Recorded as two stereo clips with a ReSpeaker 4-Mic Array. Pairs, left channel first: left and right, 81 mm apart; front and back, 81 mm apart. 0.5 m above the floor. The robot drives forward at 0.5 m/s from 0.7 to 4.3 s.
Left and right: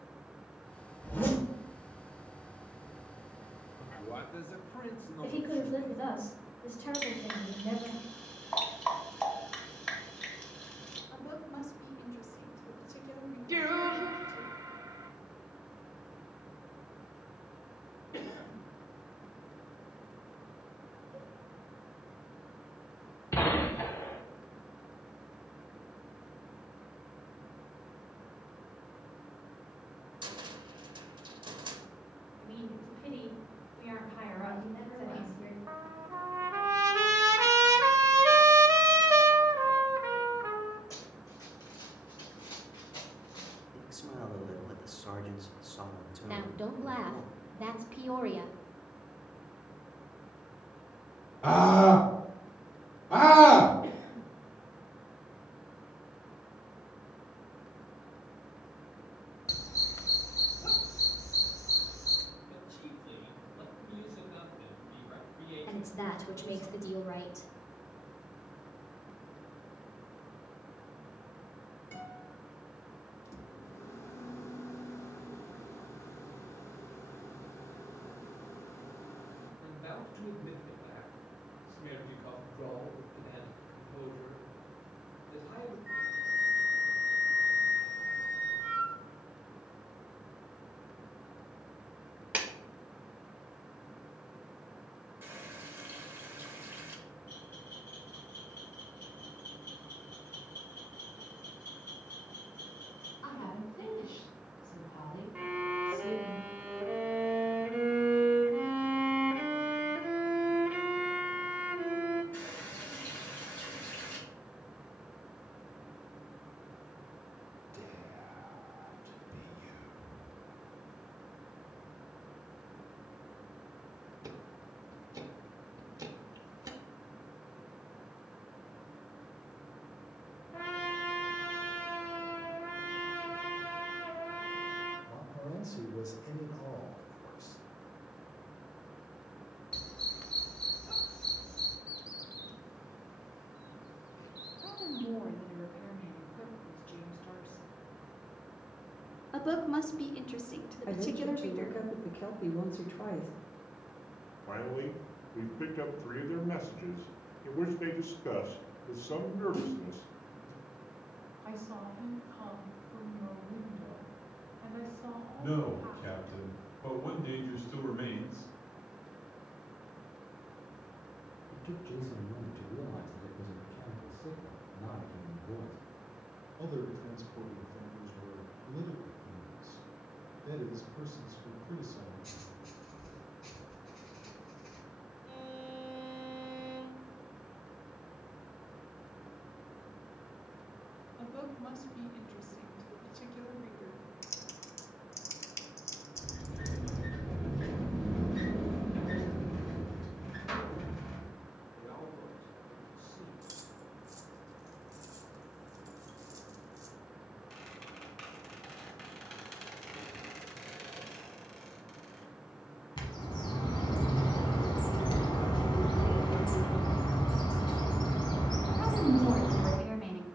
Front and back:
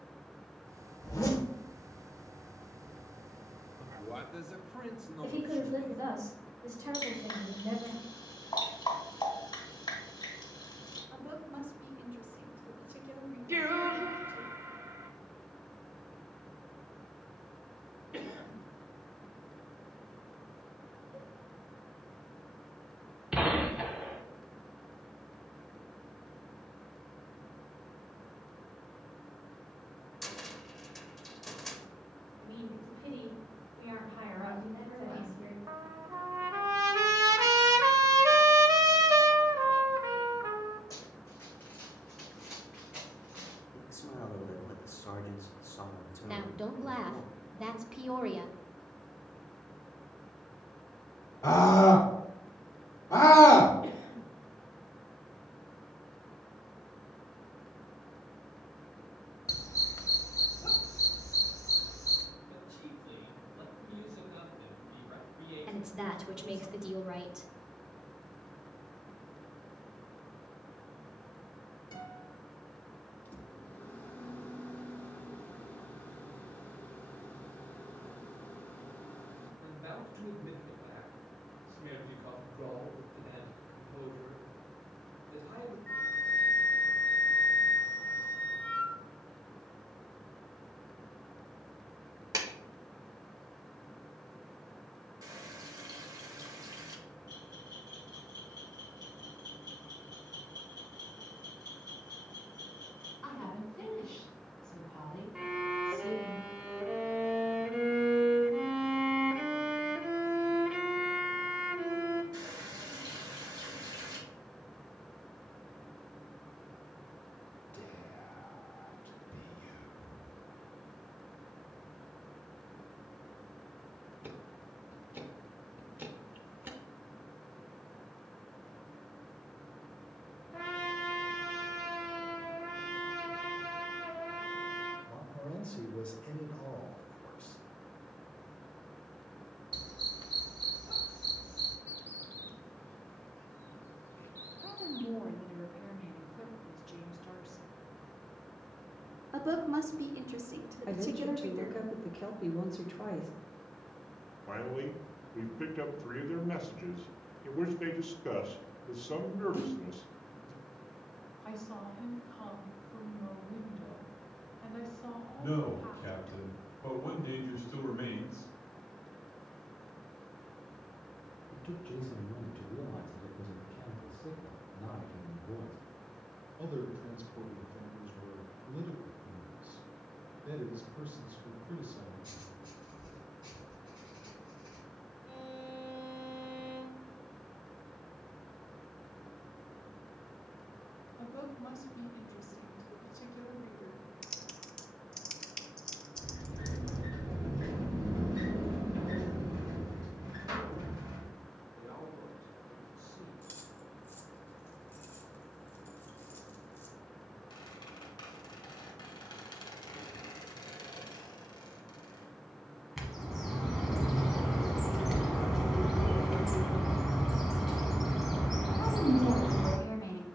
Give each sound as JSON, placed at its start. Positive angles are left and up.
{"t": 1.0, "sound": "a zipper", "azimuth_deg": 30, "distance_m": 1.1}
{"t": 3.8, "sound": "a man speaking", "azimuth_deg": 60, "distance_m": 0.7}
{"t": 5.2, "sound": "a woman speaking", "azimuth_deg": 150, "distance_m": 2.0}
{"t": 6.9, "sound": "dripping", "azimuth_deg": 15, "distance_m": 2.0}
{"t": 11.1, "sound": "a woman speaking", "azimuth_deg": 125, "distance_m": 1.2}
{"t": 13.5, "sound": "singing", "azimuth_deg": -130, "distance_m": 0.6}
{"t": 18.1, "sound": "a cough", "azimuth_deg": 105, "distance_m": 1.7}
{"t": 21.1, "sound": "a cowbell", "azimuth_deg": 170, "distance_m": 2.5}
{"t": 23.3, "sound": "a gunshot", "azimuth_deg": 105, "distance_m": 0.9}
{"t": 30.2, "sound": "a cupboard door", "azimuth_deg": -85, "distance_m": 0.6}
{"t": 32.4, "sound": "a woman speaking", "azimuth_deg": 170, "distance_m": 3.5}
{"t": 34.4, "sound": "a woman speaking", "azimuth_deg": 150, "distance_m": 1.8}
{"t": 35.7, "sound": "a trumpet", "azimuth_deg": -140, "distance_m": 0.8}
{"t": 40.9, "sound": "running footsteps", "azimuth_deg": 45, "distance_m": 2.0}
{"t": 43.7, "sound": "a man speaking", "azimuth_deg": -10, "distance_m": 0.9}
{"t": 46.2, "sound": "a woman speaking", "azimuth_deg": -115, "distance_m": 0.7}
{"t": 51.4, "sound": "a scream", "azimuth_deg": 20, "distance_m": 1.6}
{"t": 53.8, "sound": "a cough", "azimuth_deg": -135, "distance_m": 1.9}
{"t": 59.5, "sound": "a dog barking", "azimuth_deg": 45, "distance_m": 0.8}
{"t": 62.5, "sound": "a man speaking", "azimuth_deg": 145, "distance_m": 3.0}
{"t": 65.7, "sound": "a woman speaking", "azimuth_deg": 105, "distance_m": 1.2}
{"t": 71.9, "sound": "a guitar", "azimuth_deg": 25, "distance_m": 2.0}
{"t": 73.2, "sound": "a microwave", "azimuth_deg": 60, "distance_m": 0.7}
{"t": 79.6, "sound": "a man speaking", "azimuth_deg": 135, "distance_m": 2.5}
{"t": 85.9, "sound": "a flute", "azimuth_deg": -45, "distance_m": 0.8}
{"t": 92.3, "sound": "a clap", "azimuth_deg": -155, "distance_m": 1.0}
{"t": 95.2, "sound": "a running tap", "azimuth_deg": -150, "distance_m": 1.0}
{"t": 97.3, "sound": "a bell", "azimuth_deg": 145, "distance_m": 3.5}
{"t": 103.2, "sound": "a woman speaking", "azimuth_deg": 90, "distance_m": 3.5}
{"t": 105.3, "sound": "a violin", "azimuth_deg": -125, "distance_m": 0.6}
{"t": 112.3, "sound": "a running tap", "azimuth_deg": 155, "distance_m": 2.0}
{"t": 117.7, "sound": "whispering", "azimuth_deg": -55, "distance_m": 1.2}
{"t": 124.2, "sound": "ticking", "azimuth_deg": -120, "distance_m": 0.8}
{"t": 130.5, "sound": "a trumpet", "azimuth_deg": 75, "distance_m": 1.3}
{"t": 135.1, "sound": "a man speaking", "azimuth_deg": 70, "distance_m": 1.2}
{"t": 139.7, "sound": "a dog barking", "azimuth_deg": 170, "distance_m": 1.0}
{"t": 141.9, "sound": "a bird", "azimuth_deg": 55, "distance_m": 0.7}
{"t": 144.6, "sound": "a woman speaking", "azimuth_deg": 85, "distance_m": 0.8}
{"t": 149.3, "sound": "a woman speaking", "azimuth_deg": 160, "distance_m": 0.8}
{"t": 150.9, "sound": "a woman speaking", "azimuth_deg": 85, "distance_m": 0.7}
{"t": 154.5, "sound": "a man speaking", "azimuth_deg": 85, "distance_m": 1.0}
{"t": 159.5, "sound": "a snare drum", "azimuth_deg": 130, "distance_m": 2.0}
{"t": 161.4, "sound": "a woman speaking", "azimuth_deg": -80, "distance_m": 1.4}
{"t": 165.4, "sound": "a man speaking", "azimuth_deg": 45, "distance_m": 2.5}
{"t": 171.5, "sound": "a man speaking", "azimuth_deg": 65, "distance_m": 0.9}
{"t": 176.6, "sound": "a man speaking", "azimuth_deg": -120, "distance_m": 2.5}
{"t": 182.2, "sound": "writing", "azimuth_deg": 175, "distance_m": 3.0}
{"t": 185.3, "sound": "a violin", "azimuth_deg": -135, "distance_m": 1.3}
{"t": 191.2, "sound": "a woman speaking", "azimuth_deg": 15, "distance_m": 1.1}
{"t": 194.2, "sound": "typing on a keyboard", "azimuth_deg": 75, "distance_m": 0.6}
{"t": 196.2, "sound": "a sliding door", "azimuth_deg": 180, "distance_m": 2.0}
{"t": 201.8, "sound": "a man speaking", "azimuth_deg": 150, "distance_m": 3.0}
{"t": 203.4, "sound": "keys jangling", "azimuth_deg": -60, "distance_m": 0.9}
{"t": 207.5, "sound": "a squeak", "azimuth_deg": 5, "distance_m": 1.4}
{"t": 213.0, "sound": "a bird", "azimuth_deg": 95, "distance_m": 1.5}
{"t": 218.8, "sound": "a woman speaking", "azimuth_deg": -5, "distance_m": 1.6}